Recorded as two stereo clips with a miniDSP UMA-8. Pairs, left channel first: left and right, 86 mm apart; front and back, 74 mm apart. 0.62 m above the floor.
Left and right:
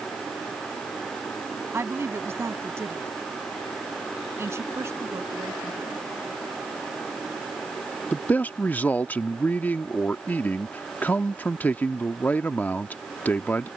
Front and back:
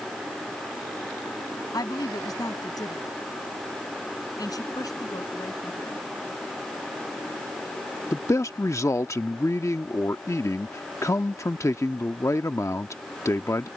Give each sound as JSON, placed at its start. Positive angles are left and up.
{"t": 1.7, "sound": "a woman speaking", "azimuth_deg": -30}
{"t": 8.1, "sound": "a man speaking", "azimuth_deg": 25}